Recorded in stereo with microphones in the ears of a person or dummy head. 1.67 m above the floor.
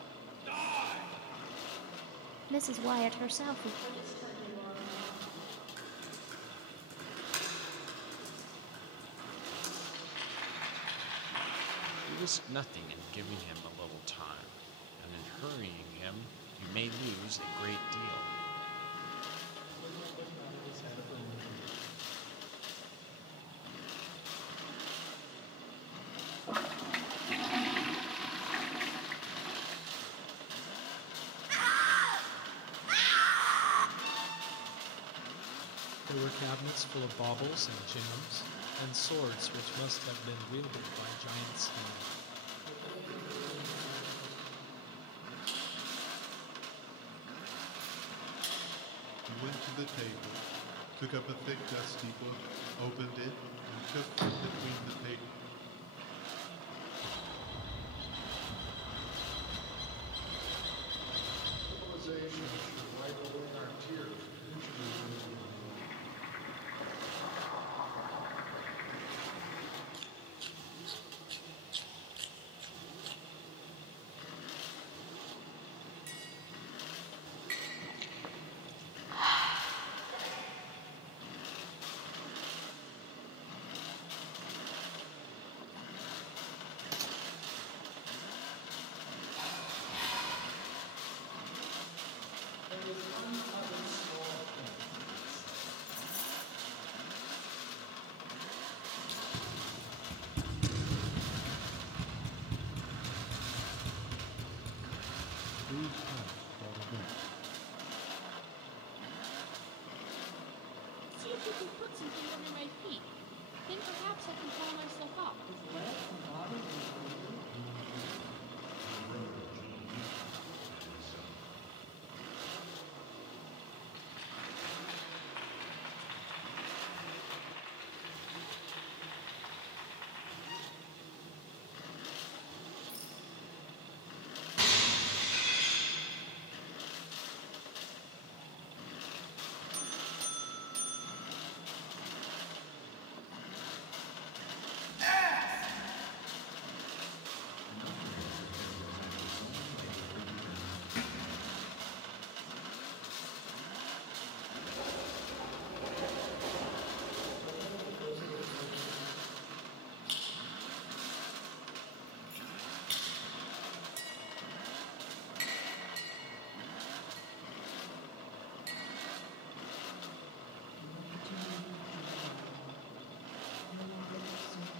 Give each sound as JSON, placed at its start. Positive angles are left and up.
{"t": 0.5, "sound": "a shout", "side_deg": -40, "distance_m": 1.5}
{"t": 2.5, "sound": "a woman speaking", "side_deg": -55, "distance_m": 0.5}
{"t": 3.8, "sound": "a woman speaking", "side_deg": -35, "distance_m": 7.0}
{"t": 5.8, "sound": "typing on a keyboard", "side_deg": -90, "distance_m": 7.0}
{"t": 9.9, "sound": "a clap", "side_deg": -20, "distance_m": 8.5}
{"t": 12.1, "sound": "a man speaking", "side_deg": -80, "distance_m": 0.6}
{"t": 17.4, "sound": "a trumpet", "side_deg": 20, "distance_m": 1.2}
{"t": 19.8, "sound": "a man speaking", "side_deg": 30, "distance_m": 3.0}
{"t": 26.5, "sound": "a toilet flushing", "side_deg": -5, "distance_m": 0.6}
{"t": 31.5, "sound": "a scream", "side_deg": -60, "distance_m": 0.9}
{"t": 34.0, "sound": "a violin", "side_deg": -40, "distance_m": 4.5}
{"t": 36.1, "sound": "a man speaking", "side_deg": 70, "distance_m": 0.7}
{"t": 42.6, "sound": "keys jangling", "side_deg": -75, "distance_m": 10.0}
{"t": 49.3, "sound": "a man speaking", "side_deg": -75, "distance_m": 1.1}
{"t": 54.2, "sound": "a door slam", "side_deg": -60, "distance_m": 1.4}
{"t": 57.0, "sound": "a bird", "side_deg": -15, "distance_m": 4.5}
{"t": 61.7, "sound": "a man speaking", "side_deg": -80, "distance_m": 4.0}
{"t": 64.4, "sound": "a man speaking", "side_deg": -35, "distance_m": 7.0}
{"t": 65.7, "sound": "boiling", "side_deg": 55, "distance_m": 2.0}
{"t": 69.9, "sound": "chewing", "side_deg": -25, "distance_m": 0.6}
{"t": 76.1, "sound": "tapping", "side_deg": -55, "distance_m": 5.0}
{"t": 77.8, "sound": "a pop", "side_deg": -15, "distance_m": 2.5}
{"t": 79.9, "sound": "a sneeze", "side_deg": -65, "distance_m": 7.5}
{"t": 86.9, "sound": "a gunshot", "side_deg": -15, "distance_m": 0.7}
{"t": 89.4, "sound": "dishes clattering", "side_deg": -5, "distance_m": 8.0}
{"t": 92.7, "sound": "a man speaking", "side_deg": -45, "distance_m": 3.5}
{"t": 95.9, "sound": "a dropped coin", "side_deg": 10, "distance_m": 1.2}
{"t": 99.1, "sound": "tape being pulled", "side_deg": -35, "distance_m": 4.5}
{"t": 105.6, "sound": "a man speaking", "side_deg": -10, "distance_m": 0.7}
{"t": 111.1, "sound": "a woman speaking", "side_deg": -30, "distance_m": 0.7}
{"t": 115.5, "sound": "a woman speaking", "side_deg": -10, "distance_m": 3.5}
{"t": 117.5, "sound": "a man speaking", "side_deg": -70, "distance_m": 7.0}
{"t": 123.9, "sound": "a clap", "side_deg": -15, "distance_m": 6.5}
{"t": 130.4, "sound": "a violin", "side_deg": 45, "distance_m": 0.7}
{"t": 132.9, "sound": "a rattle", "side_deg": -65, "distance_m": 4.0}
{"t": 134.6, "sound": "breaking glass", "side_deg": -50, "distance_m": 9.5}
{"t": 139.7, "sound": "a buzzer", "side_deg": -45, "distance_m": 3.0}
{"t": 144.9, "sound": "a shout", "side_deg": -70, "distance_m": 2.5}
{"t": 147.7, "sound": "a man speaking", "side_deg": 70, "distance_m": 2.5}
{"t": 150.9, "sound": "a thud", "side_deg": 45, "distance_m": 2.0}
{"t": 154.5, "sound": "writing", "side_deg": -45, "distance_m": 6.0}
{"t": 157.4, "sound": "keys jangling", "side_deg": -35, "distance_m": 6.0}
{"t": 164.0, "sound": "tapping", "side_deg": -85, "distance_m": 6.0}
{"t": 170.8, "sound": "a woman speaking", "side_deg": 65, "distance_m": 2.0}